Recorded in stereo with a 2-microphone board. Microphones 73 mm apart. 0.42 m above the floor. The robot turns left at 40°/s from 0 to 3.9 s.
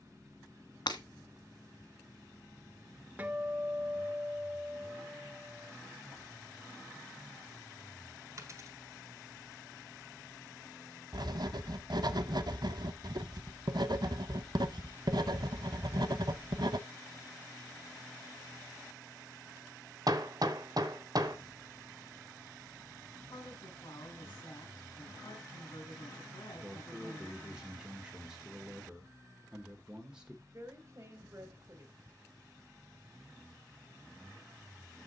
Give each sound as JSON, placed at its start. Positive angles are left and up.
{"t": 0.9, "sound": "breaking glass", "side_deg": 75, "distance_m": 1.1}
{"t": 3.2, "sound": "a guitar", "side_deg": -20, "distance_m": 0.9}
{"t": 8.4, "sound": "a dropped coin", "side_deg": -40, "distance_m": 1.3}
{"t": 11.1, "sound": "writing", "side_deg": -65, "distance_m": 0.6}
{"t": 20.1, "sound": "hammering", "side_deg": -55, "distance_m": 1.1}
{"t": 23.3, "sound": "a woman speaking", "side_deg": 75, "distance_m": 4.0}
{"t": 26.5, "sound": "a man speaking", "side_deg": -10, "distance_m": 1.5}
{"t": 30.5, "sound": "a woman speaking", "side_deg": -40, "distance_m": 1.9}